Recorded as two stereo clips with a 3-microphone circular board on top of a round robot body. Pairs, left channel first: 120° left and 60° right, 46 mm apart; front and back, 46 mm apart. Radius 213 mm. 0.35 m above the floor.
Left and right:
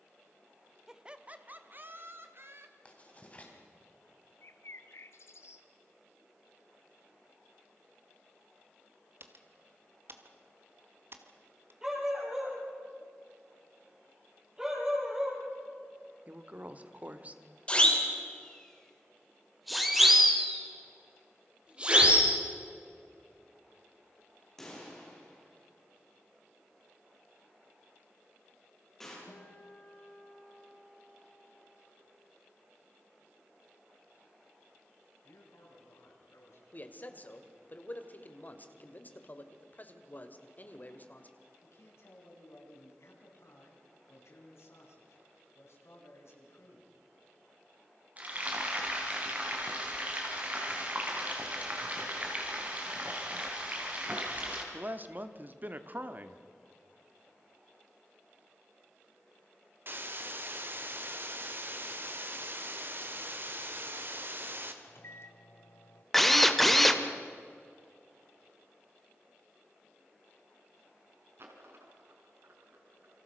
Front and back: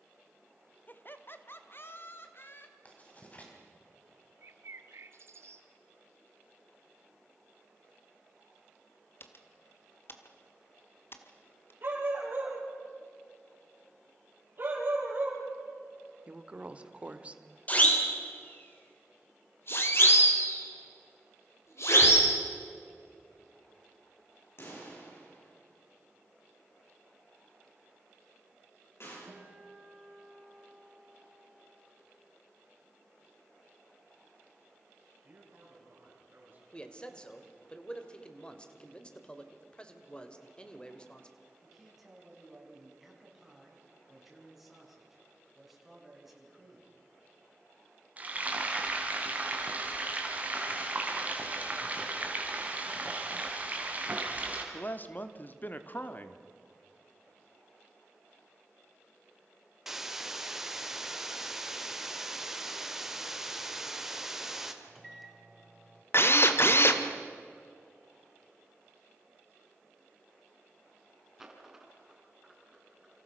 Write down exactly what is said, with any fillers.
They were girls, of course. We had said so, but it would have taken months to convince the public that the president was, in any way, responsible. You can't tell whether you are eating apple pie or German sausage or strawberries and cream. The last month has been a crime.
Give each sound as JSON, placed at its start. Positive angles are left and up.
{"t": 0.9, "sound": "laughter", "azimuth_deg": 15, "distance_m": 1.5}
{"t": 2.9, "sound": "writing", "azimuth_deg": 60, "distance_m": 4.5}
{"t": 4.4, "sound": "a bird", "azimuth_deg": 150, "distance_m": 0.7}
{"t": 9.2, "sound": "typing on a keyboard", "azimuth_deg": -30, "distance_m": 2.0}
{"t": 11.8, "sound": "a dog barking", "azimuth_deg": -135, "distance_m": 6.0}
{"t": 16.3, "sound": "a woman speaking", "azimuth_deg": -115, "distance_m": 1.8}
{"t": 17.7, "sound": "a siren", "azimuth_deg": 55, "distance_m": 4.0}
{"t": 24.6, "sound": "a pop", "azimuth_deg": 40, "distance_m": 7.5}
{"t": 29.3, "sound": "a guitar", "azimuth_deg": 135, "distance_m": 7.5}
{"t": 35.2, "sound": "a man speaking", "azimuth_deg": 135, "distance_m": 7.5}
{"t": 36.7, "sound": "a man speaking", "azimuth_deg": 70, "distance_m": 2.5}
{"t": 41.6, "sound": "a man speaking", "azimuth_deg": 95, "distance_m": 5.0}
{"t": 48.2, "sound": "frying", "azimuth_deg": -120, "distance_m": 4.0}
{"t": 54.7, "sound": "a man speaking", "azimuth_deg": -30, "distance_m": 1.7}
{"t": 59.9, "sound": "a hiss", "azimuth_deg": -95, "distance_m": 2.5}
{"t": 64.8, "sound": "a microwave", "azimuth_deg": 90, "distance_m": 2.0}
{"t": 66.1, "sound": "a drill", "azimuth_deg": 35, "distance_m": 1.8}
{"t": 71.4, "sound": "a dropped coin", "azimuth_deg": -95, "distance_m": 3.0}